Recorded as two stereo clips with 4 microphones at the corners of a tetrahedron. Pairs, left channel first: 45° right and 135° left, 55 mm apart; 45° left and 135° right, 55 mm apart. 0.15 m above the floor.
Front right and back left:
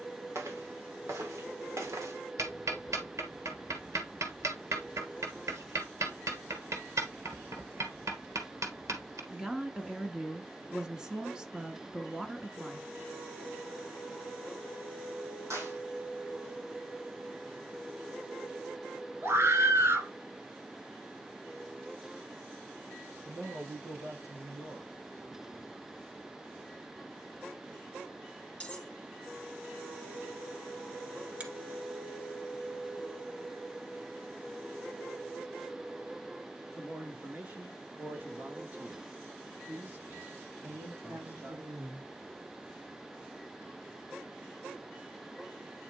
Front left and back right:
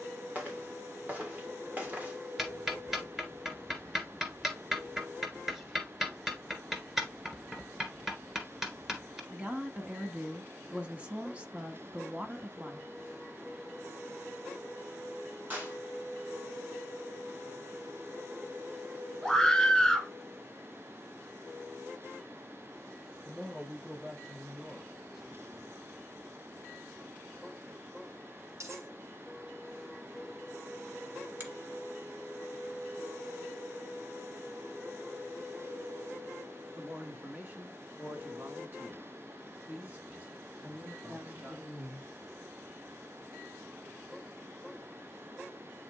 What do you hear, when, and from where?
0.3 s footsteps: 165° left, 3.5 m
2.4 s ticking: 140° left, 1.2 m
9.3 s a woman speaking: 160° right, 1.1 m
15.5 s a clap: 165° left, 5 m
19.2 s a scream: 125° left, 2 m
23.2 s a woman speaking: 140° left, 5 m
28.6 s cutlery clinking: 110° right, 2.5 m
31.4 s a finger snap: 170° right, 1.7 m
36.8 s a man speaking: 175° right, 1.7 m
40.6 s a woman speaking: 165° left, 6 m